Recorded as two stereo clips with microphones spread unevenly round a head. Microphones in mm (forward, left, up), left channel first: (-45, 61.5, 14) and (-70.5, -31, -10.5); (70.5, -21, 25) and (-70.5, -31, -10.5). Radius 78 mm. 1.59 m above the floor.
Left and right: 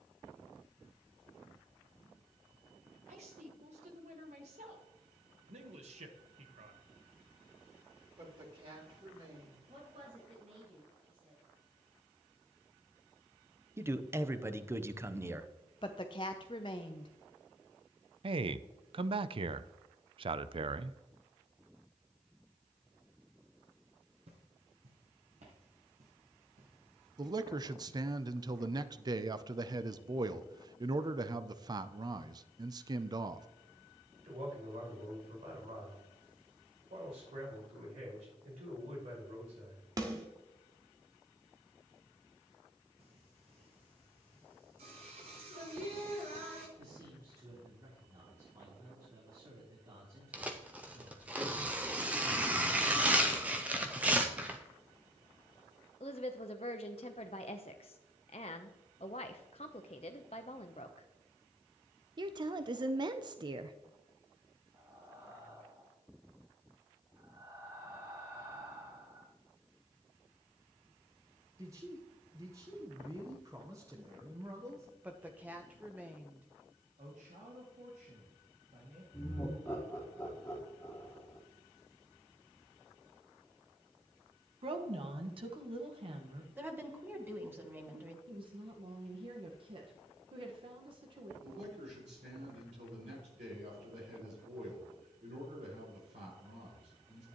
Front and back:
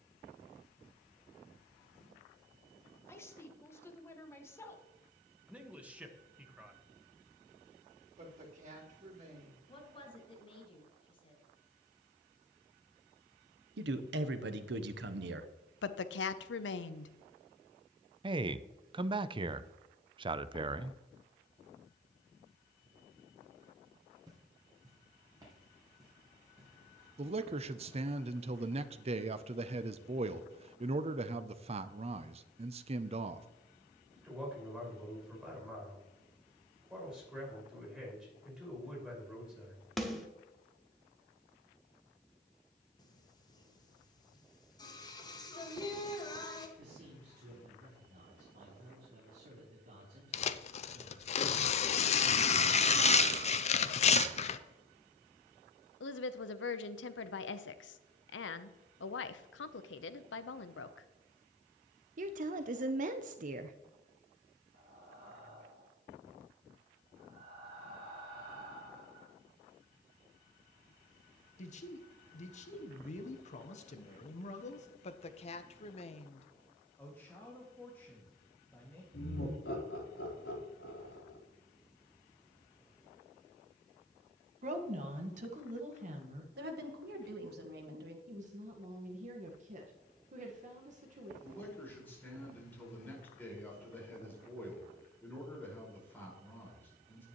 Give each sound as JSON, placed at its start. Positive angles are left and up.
{"t": 3.1, "sound": "a woman speaking", "azimuth_deg": -70, "distance_m": 1.7}
{"t": 5.5, "sound": "a man speaking", "azimuth_deg": -95, "distance_m": 1.5}
{"t": 8.2, "sound": "a woman speaking", "azimuth_deg": -135, "distance_m": 3.5}
{"t": 9.7, "sound": "a woman speaking", "azimuth_deg": -50, "distance_m": 2.0}
{"t": 13.8, "sound": "a man speaking", "azimuth_deg": -175, "distance_m": 0.9}
{"t": 15.8, "sound": "a woman speaking", "azimuth_deg": 10, "distance_m": 0.7}
{"t": 18.2, "sound": "a man speaking", "azimuth_deg": -125, "distance_m": 0.5}
{"t": 24.3, "sound": "footsteps", "azimuth_deg": -110, "distance_m": 2.5}
{"t": 27.2, "sound": "a man speaking", "azimuth_deg": -140, "distance_m": 0.5}
{"t": 34.1, "sound": "a man speaking", "azimuth_deg": -90, "distance_m": 5.5}
{"t": 40.0, "sound": "a snare drum", "azimuth_deg": -60, "distance_m": 1.2}
{"t": 43.0, "sound": "singing", "azimuth_deg": -60, "distance_m": 1.8}
{"t": 46.8, "sound": "a man speaking", "azimuth_deg": -145, "distance_m": 4.0}
{"t": 50.3, "sound": "tearing paper", "azimuth_deg": -20, "distance_m": 0.5}
{"t": 56.0, "sound": "a woman speaking", "azimuth_deg": 20, "distance_m": 0.8}
{"t": 62.2, "sound": "a woman speaking", "azimuth_deg": -145, "distance_m": 0.6}
{"t": 64.7, "sound": "breathing", "azimuth_deg": -155, "distance_m": 3.0}
{"t": 71.6, "sound": "a man speaking", "azimuth_deg": -30, "distance_m": 1.0}
{"t": 75.0, "sound": "a woman speaking", "azimuth_deg": -20, "distance_m": 0.8}
{"t": 77.0, "sound": "a man speaking", "azimuth_deg": -70, "distance_m": 2.0}
{"t": 79.1, "sound": "laughter", "azimuth_deg": -5, "distance_m": 3.5}
{"t": 84.6, "sound": "a woman speaking", "azimuth_deg": -135, "distance_m": 1.7}
{"t": 86.6, "sound": "a woman speaking", "azimuth_deg": -175, "distance_m": 2.0}
{"t": 88.3, "sound": "a woman speaking", "azimuth_deg": -140, "distance_m": 1.5}
{"t": 91.4, "sound": "a man speaking", "azimuth_deg": -75, "distance_m": 5.0}